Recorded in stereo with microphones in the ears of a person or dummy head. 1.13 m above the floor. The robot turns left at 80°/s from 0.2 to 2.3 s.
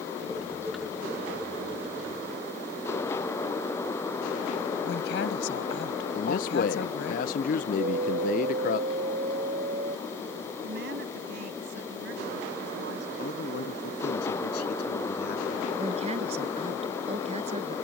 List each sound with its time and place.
4.8 s a woman speaking: 75° left (ahead or behind)
6.2 s a man speaking: 45° left (ahead or behind)
7.8 s an alarm: 55° right (ahead or behind)
10.6 s a woman speaking: 65° right (ahead or behind)
13.2 s a man speaking: 65° left (ahead or behind)
15.8 s a woman speaking: 35° right (ahead or behind)